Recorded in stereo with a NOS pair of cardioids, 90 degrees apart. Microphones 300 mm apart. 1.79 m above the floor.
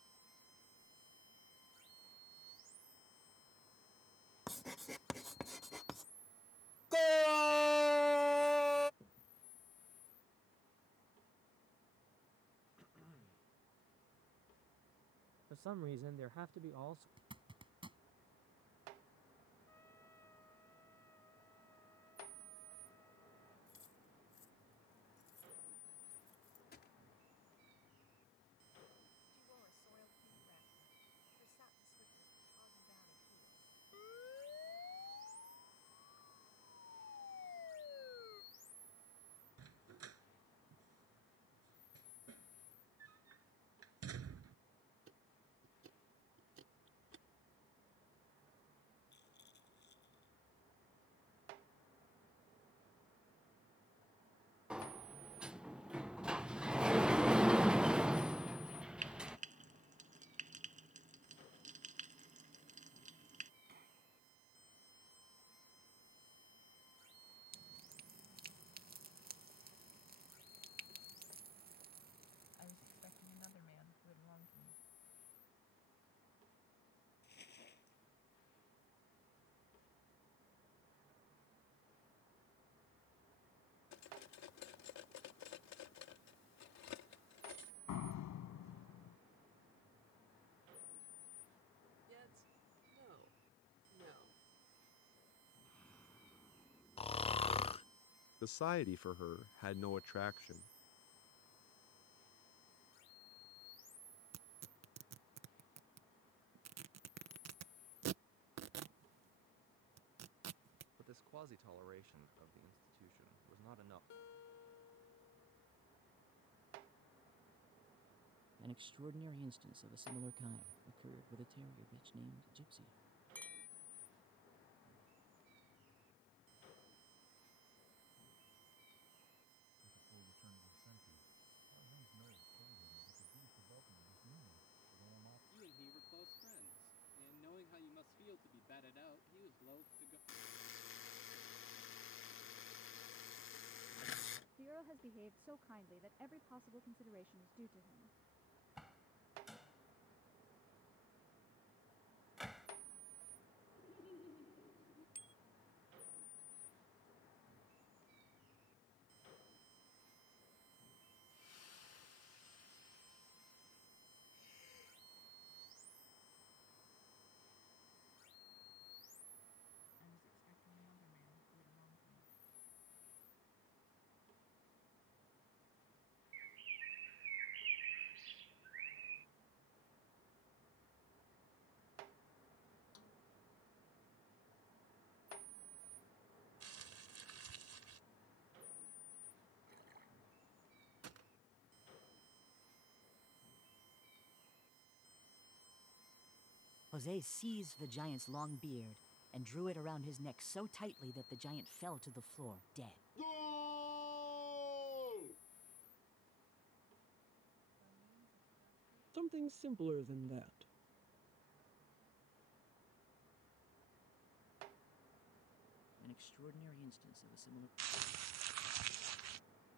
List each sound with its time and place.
4.5 s writing: straight ahead
6.9 s a shout: straight ahead
9.0 s a thud: straight ahead
12.8 s throat clearing: 5° right
15.5 s a man speaking: 70° right
17.2 s a zipper: 15° right
19.7 s a trumpet: 10° left
23.7 s keys jangling: 50° left
26.7 s a gunshot: 35° left
29.3 s a woman speaking: 65° left
33.9 s a siren: 45° left
39.6 s a dog barking: 55° right
45.1 s ticking: 45° right
49.1 s a rattle: 35° left
54.7 s a sliding door: 5° right
59.0 s frying: 25° right
63.7 s a gunshot: 35° right
67.5 s dripping: 30° right
72.5 s a woman speaking: 60° left
77.2 s crumpling: 35° left
83.9 s cutlery clinking: 65° left
87.9 s a door slam: 70° left
92.1 s a woman speaking: 45° right
95.6 s an explosion: 5° left
97.0 s snoring: 20° left
98.4 s a man speaking: 50° left
104.3 s tearing paper: 65° right
111.0 s a man speaking: 65° right
114.1 s a guitar: 65° left
118.6 s a man speaking: 15° right
123.3 s a clink: 5° left
129.8 s a man speaking: 55° right
135.5 s a man speaking: 30° left
140.3 s a buzzer: 45° left
144.6 s a woman speaking: 5° right
148.8 s a door slam: straight ahead
153.8 s laughter: 20° left
155.2 s a bicycle bell: 20° left
161.3 s a splash: 55° left
164.3 s breathing: 70° left
170.0 s a woman speaking: 40° left
176.3 s a bird: 45° right
182.9 s a snare drum: 50° left
186.6 s crumpling: 55° right
189.7 s a splash: 30° right
191.0 s a gunshot: 55° right
196.9 s a man speaking: straight ahead
203.2 s a shout: 25° left
207.8 s a woman speaking: 55° right
209.1 s a woman speaking: 20° right
216.0 s a man speaking: 50° left
217.8 s crumpling: 60° right